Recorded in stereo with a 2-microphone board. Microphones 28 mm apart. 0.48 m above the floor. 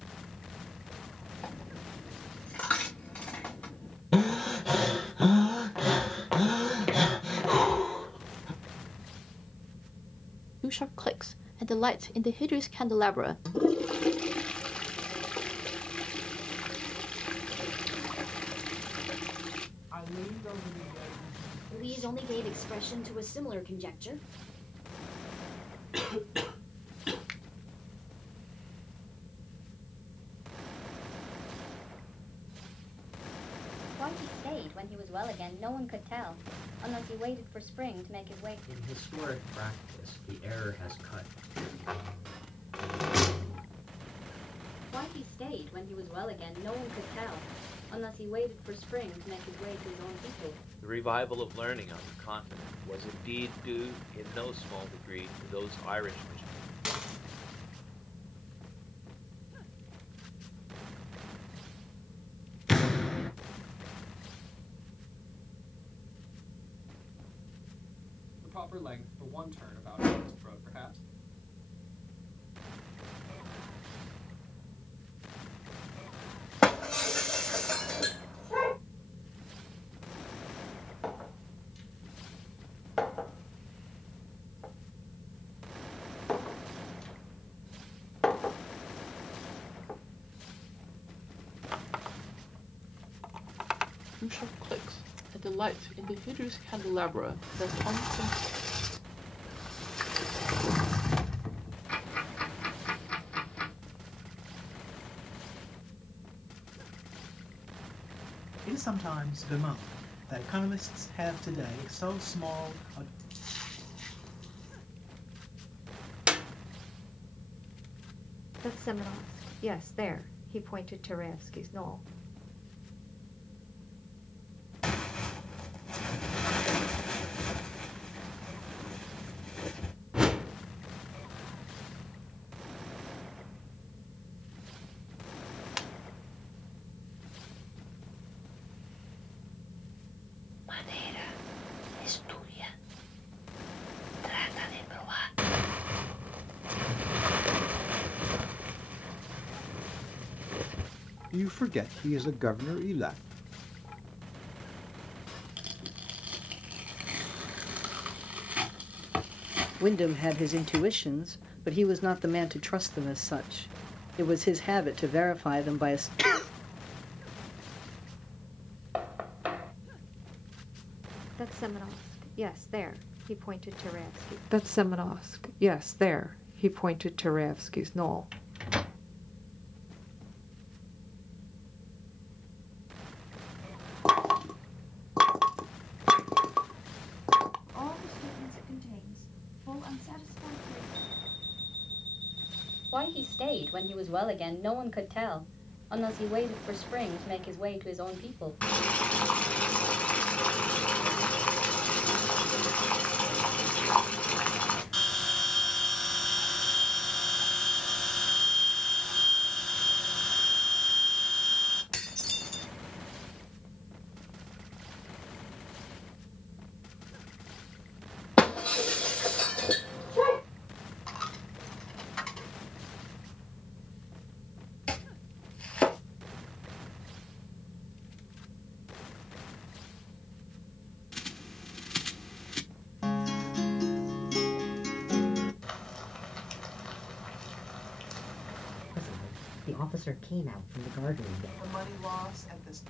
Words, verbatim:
Two sharp clicks, and the light in the hideous candelabra Louise only gave expression to a similar conjecture. Why he stayed when he was well again, no one could tell, unless he waited for spring to make his way. In historic practice, the error has cut. Why he stayed when he was well again, no one could tell, unless he waited for spring to make his way to his own people. The revival of learning on the continent was indeed due in no small degree to those Irish missionaries. The proper length for one turn about his throat, perhaps. Two sharp clicks, and the light in the hideous candelabra flashed on the It is sometimes bemoaned that economists have today so small a That's Semenovsk. Yes, there. He pointed to Raevsky's knoll. You forget he is a governor-elect. Wyndham had his intuitions, but he was not the man to trust them as such. It was his habit to verify them by a... That's Semenovsk. Yes, there. He pointed to Raevsky. That's Semenovsk. Yes, there. He pointed to Raevsky's knoll. Why he stayed when he was well again, no one could tell, unless he waited for spring to make his way to his own people. The officer came out from the garden again. The money loss at this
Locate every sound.
1.4 s a dropped coin: 45° left (ahead or behind), 4.5 m
4.1 s breathing: 10° left (ahead or behind), 3 m
10.6 s a woman speaking: 30° left (ahead or behind), 0.9 m
13.4 s a toilet flushing: 40° left (ahead or behind), 0.9 m
19.9 s a woman speaking: 45° left (ahead or behind), 4 m
21.7 s a woman speaking: 50° left (ahead or behind), 2 m
25.9 s a cough: 15° right (ahead or behind), 3 m
27.3 s a finger snap: 15° right (ahead or behind), 1.8 m
34.0 s a woman speaking: 60° right (ahead or behind), 2.5 m
38.7 s a man speaking: 50° left (ahead or behind), 5 m
41.6 s a rattle: 5° right (ahead or behind), 1.1 m
44.9 s a woman speaking: 50° left (ahead or behind), 5 m
50.8 s a man speaking: 50° left (ahead or behind), 1.4 m
56.9 s dishes clattering: 20° right (ahead or behind), 3 m
62.7 s an explosion: 10° left (ahead or behind), 2.5 m
68.4 s a man speaking: 40° right (ahead or behind), 4 m
70.0 s a whoosh: 50° left (ahead or behind), 4.5 m
76.6 s breaking glass: 25° left (ahead or behind), 4.5 m
81.0 s a clink: 5° left (ahead or behind), 1.6 m
86.3 s a clink: 25° left (ahead or behind), 0.8 m
91.7 s a running tap: 30° right (ahead or behind), 0.7 m
94.2 s a woman speaking: 25° right (ahead or behind), 1.8 m
97.3 s a sliding door: 15° left (ahead or behind), 0.9 m
101.9 s ticking: 40° left (ahead or behind), 4 m
108.7 s a man speaking: 10° right (ahead or behind), 3 m
113.2 s a splash: 30° left (ahead or behind), 2.5 m
116.3 s a clap: 40° right (ahead or behind), 1.1 m
118.6 s a woman speaking: 45° left (ahead or behind), 1.7 m
124.8 s tearing paper: 30° left (ahead or behind), 2.5 m
130.1 s a whoosh: 25° right (ahead or behind), 1.1 m
135.8 s a ringtone: 15° right (ahead or behind), 1.2 m
140.7 s whispering: 50° left (ahead or behind), 3.5 m
145.4 s tearing paper: 80° right, 0.6 m
151.3 s a man speaking: 20° right (ahead or behind), 0.7 m
155.6 s tearing paper: 60° right (ahead or behind), 2.5 m
159.8 s a man speaking: 35° right (ahead or behind), 0.9 m
166.2 s a cough: 10° left (ahead or behind), 0.7 m
168.9 s knocking: 65° right (ahead or behind), 2 m
171.4 s a woman speaking: 40° right (ahead or behind), 0.9 m
174.5 s a woman speaking: 35° right (ahead or behind), 0.9 m
178.3 s a microwave: 35° right (ahead or behind), 0.6 m
184.1 s knocking: 30° right (ahead or behind), 0.8 m
187.7 s a woman speaking: 55° left (ahead or behind), 5 m
190.9 s an alarm clock: 40° left (ahead or behind), 1.4 m
192.9 s a woman speaking: 30° right (ahead or behind), 3 m
198.6 s boiling: 55° left (ahead or behind), 2.5 m
204.9 s a bell: 20° left (ahead or behind), 3 m
211.9 s dishes clattering: 25° left (ahead or behind), 2 m
218.4 s breaking glass: 50° left (ahead or behind), 3 m
221.1 s a dropped coin: 25° left (ahead or behind), 2 m
224.9 s chopping: 45° left (ahead or behind), 2.5 m
231.1 s a bird: 15° left (ahead or behind), 1.0 m
233.0 s a guitar: 5° left (ahead or behind), 1.5 m
235.6 s frying: 20° left (ahead or behind), 1.7 m
238.9 s a man speaking: 55° left (ahead or behind), 1.7 m
241.6 s a woman speaking: 5° left (ahead or behind), 4 m